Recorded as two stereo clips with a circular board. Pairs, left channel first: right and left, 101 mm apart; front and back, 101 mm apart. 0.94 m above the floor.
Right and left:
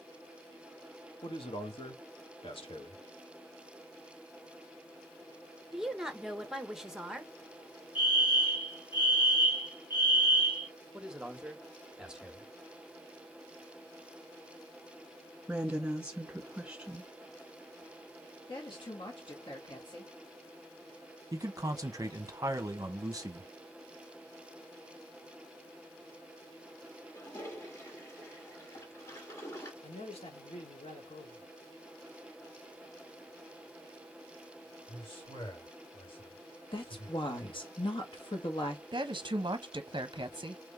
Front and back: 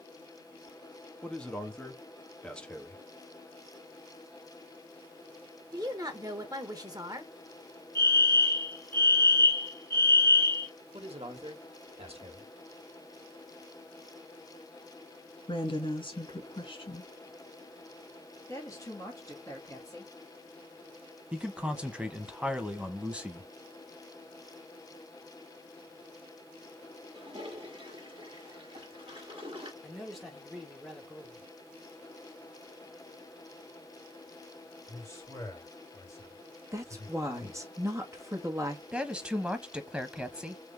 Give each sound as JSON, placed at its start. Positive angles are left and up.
{"t": 1.2, "sound": "a man speaking", "azimuth_deg": -80, "distance_m": 1.2}
{"t": 5.7, "sound": "a woman speaking", "azimuth_deg": 170, "distance_m": 0.9}
{"t": 8.0, "sound": "a fire alarm", "azimuth_deg": -65, "distance_m": 3.5}
{"t": 10.9, "sound": "a man speaking", "azimuth_deg": 170, "distance_m": 1.0}
{"t": 15.5, "sound": "a woman speaking", "azimuth_deg": 15, "distance_m": 1.6}
{"t": 18.5, "sound": "a woman speaking", "azimuth_deg": -55, "distance_m": 1.7}
{"t": 21.3, "sound": "a man speaking", "azimuth_deg": 110, "distance_m": 0.8}
{"t": 27.1, "sound": "a toilet flushing", "azimuth_deg": -150, "distance_m": 1.3}
{"t": 29.8, "sound": "a man speaking", "azimuth_deg": -90, "distance_m": 1.9}
{"t": 34.9, "sound": "a man speaking", "azimuth_deg": -60, "distance_m": 3.0}
{"t": 36.7, "sound": "a woman speaking", "azimuth_deg": -120, "distance_m": 1.2}
{"t": 38.9, "sound": "a woman speaking", "azimuth_deg": 105, "distance_m": 0.6}